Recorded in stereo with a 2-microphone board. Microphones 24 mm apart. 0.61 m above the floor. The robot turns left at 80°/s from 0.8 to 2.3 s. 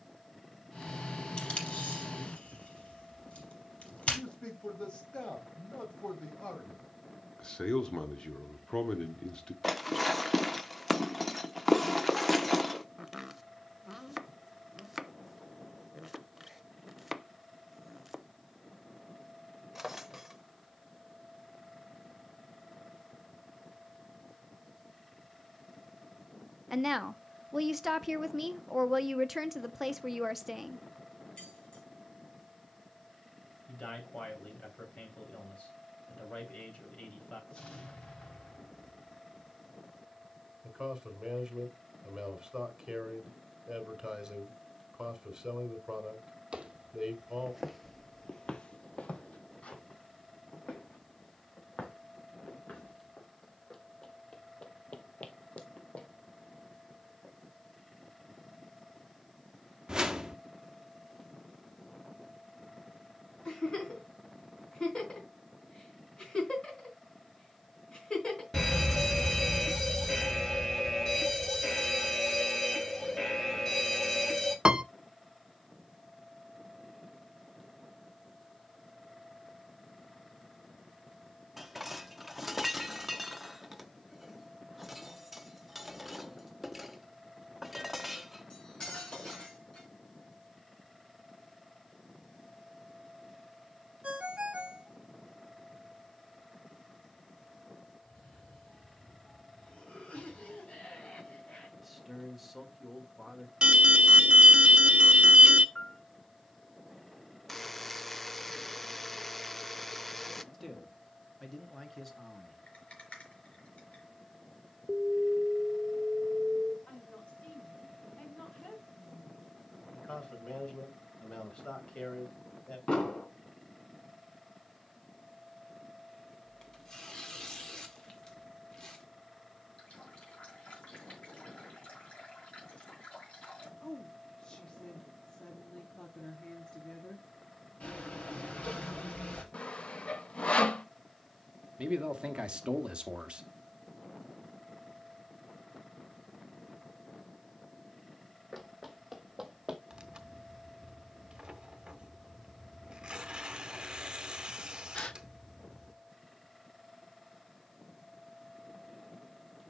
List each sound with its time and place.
1.4 s tape being pulled: 40° left (ahead or behind), 4.5 m; by 4.2 s 65° left (ahead or behind), 4.5 m
4.1 s a man speaking: 45° left (ahead or behind), 3 m
7.4 s a man speaking: 30° left (ahead or behind), 1.2 m
9.6 s dishes clattering: 5° left (ahead or behind), 0.7 m
13.0 s chopping: 10° right (ahead or behind), 0.6 m
19.8 s a drawer: 15° right (ahead or behind), 0.7 m
26.7 s a woman speaking: 10° right (ahead or behind), 0.5 m
31.4 s keys jangling: 45° left (ahead or behind), 4.5 m
33.7 s a man speaking: 60° left (ahead or behind), 3.5 m
37.5 s an explosion: 50° left (ahead or behind), 3.5 m
40.6 s a man speaking: 25° right (ahead or behind), 1.8 m
46.5 s footsteps: 50° right (ahead or behind), 1.1 m; by 53.3 s 75° left (ahead or behind), 4 m
53.4 s running footsteps: 5° left (ahead or behind), 1.3 m; by 57.4 s 55° left (ahead or behind), 2.5 m
59.9 s a whoosh: 30° right (ahead or behind), 1.3 m
63.5 s a giggle: 35° left (ahead or behind), 4.5 m
68.5 s a fire alarm: 15° left (ahead or behind), 1.9 m
74.7 s a piano: 40° right (ahead or behind), 0.7 m
81.6 s dishes clattering: 10° right (ahead or behind), 0.7 m
88.5 s cutlery clinking: 40° left (ahead or behind), 4 m
94.0 s a ringtone: 70° right (ahead or behind), 1.0 m
98.0 s a cough: 60° left (ahead or behind), 4.5 m
101.8 s a man speaking: 5° right (ahead or behind), 1.7 m
103.6 s an alarm: 50° right (ahead or behind), 0.8 m
105.8 s a piano: 50° left (ahead or behind), 0.6 m
107.5 s a buzzer: 10° left (ahead or behind), 0.5 m
110.5 s a man speaking: 10° left (ahead or behind), 1.2 m
112.7 s a rattle: 60° left (ahead or behind), 4.5 m
114.9 s an alarm: 35° right (ahead or behind), 0.9 m
116.9 s a woman speaking: 60° left (ahead or behind), 4.5 m
119.9 s a man speaking: 45° left (ahead or behind), 2.5 m
122.9 s an explosion: 45° left (ahead or behind), 4.5 m
126.5 s tearing paper: 30° left (ahead or behind), 1.8 m
129.8 s a running tap: 55° left (ahead or behind), 4.5 m
133.8 s a woman speaking: 35° left (ahead or behind), 1.4 m
137.8 s breathing: 70° left (ahead or behind), 3.5 m
139.5 s sawing: 60° left (ahead or behind), 0.5 m
141.8 s a man speaking: 50° right (ahead or behind), 0.9 m
148.5 s running footsteps: 5° left (ahead or behind), 1.3 m; by 149.8 s 30° right (ahead or behind), 1.3 m
149.9 s tearing paper: 40° right (ahead or behind), 1.2 m
154.9 s a gasp: 45° left (ahead or behind), 0.6 m